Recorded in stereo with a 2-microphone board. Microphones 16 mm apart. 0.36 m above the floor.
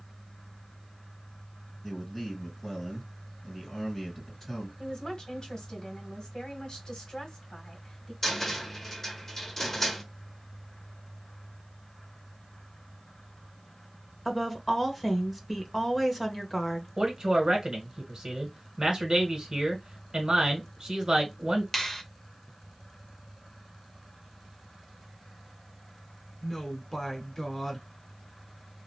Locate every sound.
1.8 s a man speaking: 10° left (ahead or behind), 2.5 m
4.8 s a woman speaking: 40° left (ahead or behind), 2 m
8.2 s a cupboard door: 20° left (ahead or behind), 1.1 m
14.2 s a woman speaking: 5° left (ahead or behind), 1.1 m
17.0 s a man speaking: 50° right (ahead or behind), 1.8 m
21.7 s a finger snap: 20° left (ahead or behind), 0.7 m
26.4 s a woman speaking: 15° left (ahead or behind), 1.4 m